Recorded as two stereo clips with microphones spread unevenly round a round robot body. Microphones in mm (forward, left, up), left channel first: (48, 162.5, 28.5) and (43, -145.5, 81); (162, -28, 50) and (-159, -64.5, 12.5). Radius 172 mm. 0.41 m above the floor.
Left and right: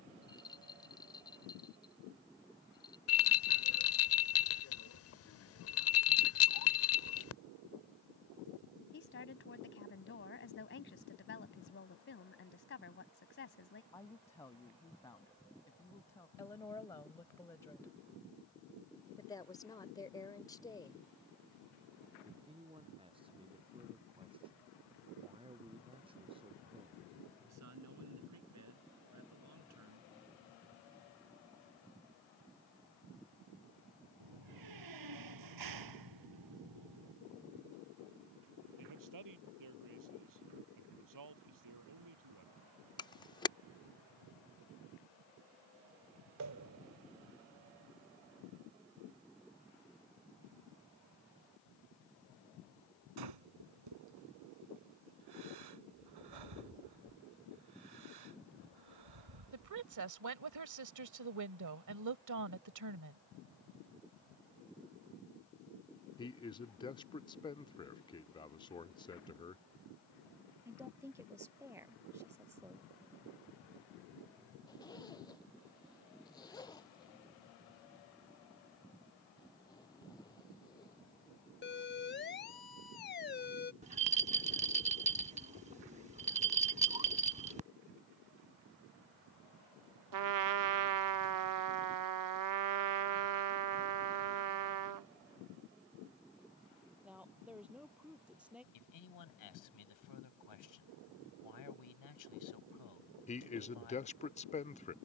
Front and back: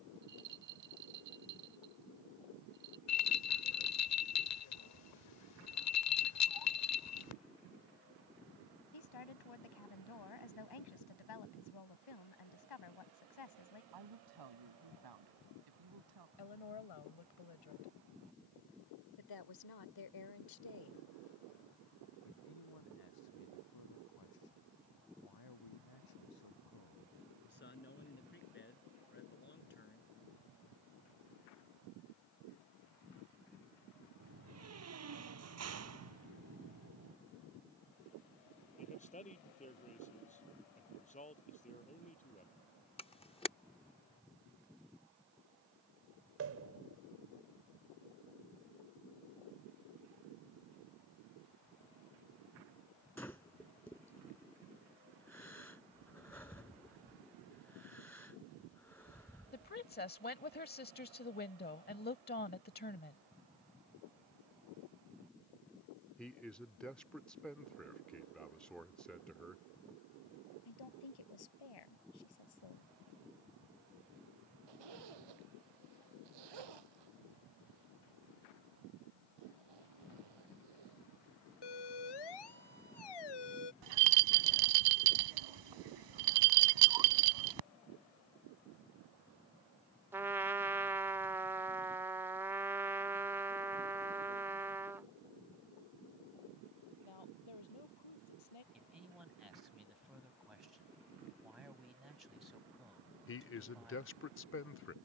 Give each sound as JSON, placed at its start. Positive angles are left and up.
{"t": 0.1, "sound": "a rattle", "azimuth_deg": 170}
{"t": 3.1, "sound": "a rattle", "azimuth_deg": 55}
{"t": 8.9, "sound": "a woman speaking", "azimuth_deg": 35}
{"t": 13.9, "sound": "a woman speaking", "azimuth_deg": 170}
{"t": 16.4, "sound": "a woman speaking", "azimuth_deg": 10}
{"t": 19.2, "sound": "a woman speaking", "azimuth_deg": 20}
{"t": 22.2, "sound": "a man speaking", "azimuth_deg": -15}
{"t": 27.4, "sound": "a man speaking", "azimuth_deg": -55}
{"t": 34.2, "sound": "a door slam", "azimuth_deg": -125}
{"t": 38.8, "sound": "a man speaking", "azimuth_deg": -65}
{"t": 43.0, "sound": "a camera shutter", "azimuth_deg": 75}
{"t": 46.4, "sound": "a pop", "azimuth_deg": -135}
{"t": 53.2, "sound": "breathing", "azimuth_deg": -75}
{"t": 59.5, "sound": "a woman speaking", "azimuth_deg": -60}
{"t": 66.2, "sound": "a man speaking", "azimuth_deg": 105}
{"t": 70.7, "sound": "a woman speaking", "azimuth_deg": -10}
{"t": 74.7, "sound": "a zipper", "azimuth_deg": 170}
{"t": 81.6, "sound": "a siren", "azimuth_deg": 30}
{"t": 83.8, "sound": "a rattle", "azimuth_deg": -165}
{"t": 90.1, "sound": "a trumpet", "azimuth_deg": -100}
{"t": 97.0, "sound": "a woman speaking", "azimuth_deg": -5}
{"t": 98.7, "sound": "a man speaking", "azimuth_deg": 100}
{"t": 103.3, "sound": "a man speaking", "azimuth_deg": 50}